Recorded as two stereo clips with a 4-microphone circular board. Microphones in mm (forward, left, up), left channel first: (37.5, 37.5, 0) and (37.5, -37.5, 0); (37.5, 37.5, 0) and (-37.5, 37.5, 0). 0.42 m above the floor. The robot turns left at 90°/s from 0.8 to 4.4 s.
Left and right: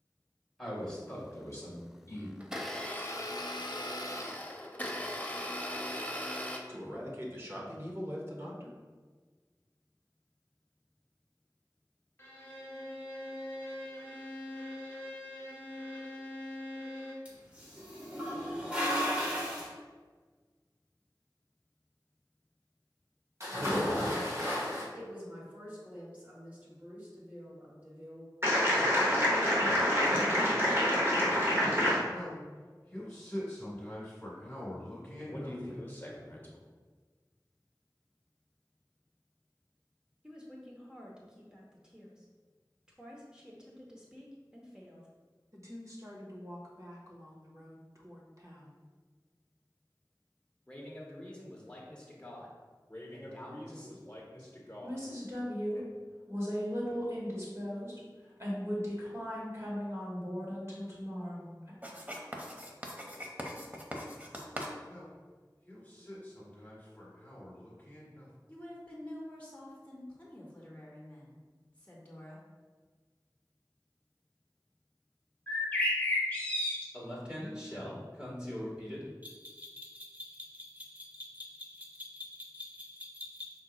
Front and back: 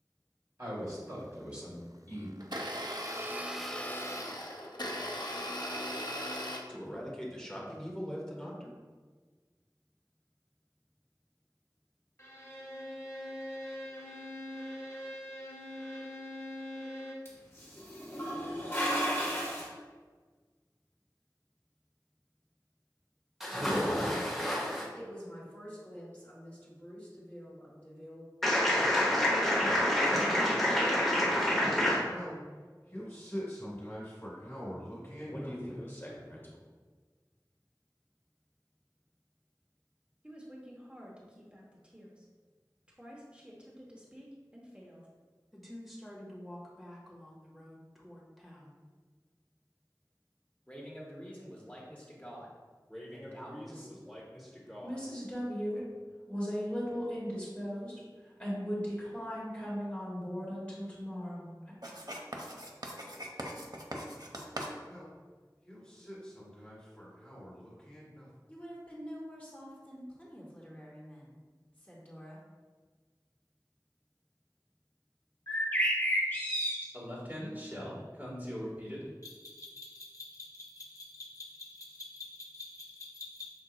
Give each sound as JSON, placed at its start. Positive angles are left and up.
{"t": 0.6, "sound": "a man speaking", "azimuth_deg": 175, "distance_m": 1.8}
{"t": 2.4, "sound": "a blender", "azimuth_deg": -160, "distance_m": 0.5}
{"t": 6.7, "sound": "a man speaking", "azimuth_deg": -75, "distance_m": 0.9}
{"t": 12.2, "sound": "a violin", "azimuth_deg": 40, "distance_m": 0.7}
{"t": 17.2, "sound": "a toilet flushing", "azimuth_deg": -30, "distance_m": 1.1}
{"t": 23.4, "sound": "a splash", "azimuth_deg": -95, "distance_m": 1.6}
{"t": 24.9, "sound": "a woman speaking", "azimuth_deg": -45, "distance_m": 1.4}
{"t": 28.4, "sound": "a clap", "azimuth_deg": -85, "distance_m": 1.1}
{"t": 32.1, "sound": "a man speaking", "azimuth_deg": 15, "distance_m": 1.7}
{"t": 35.2, "sound": "a man speaking", "azimuth_deg": 40, "distance_m": 1.1}
{"t": 40.2, "sound": "a woman speaking", "azimuth_deg": -145, "distance_m": 0.7}
{"t": 45.5, "sound": "a woman speaking", "azimuth_deg": -90, "distance_m": 1.1}
{"t": 50.7, "sound": "a man speaking", "azimuth_deg": 35, "distance_m": 0.8}
{"t": 52.9, "sound": "a man speaking", "azimuth_deg": 80, "distance_m": 0.9}
{"t": 54.8, "sound": "a woman speaking", "azimuth_deg": -65, "distance_m": 1.5}
{"t": 61.8, "sound": "writing", "azimuth_deg": -155, "distance_m": 0.5}
{"t": 64.8, "sound": "a man speaking", "azimuth_deg": 65, "distance_m": 1.5}
{"t": 68.5, "sound": "a woman speaking", "azimuth_deg": 40, "distance_m": 0.9}
{"t": 75.5, "sound": "a bird", "azimuth_deg": 30, "distance_m": 1.5}
{"t": 76.9, "sound": "a man speaking", "azimuth_deg": -150, "distance_m": 1.5}
{"t": 79.2, "sound": "a bell", "azimuth_deg": -25, "distance_m": 0.7}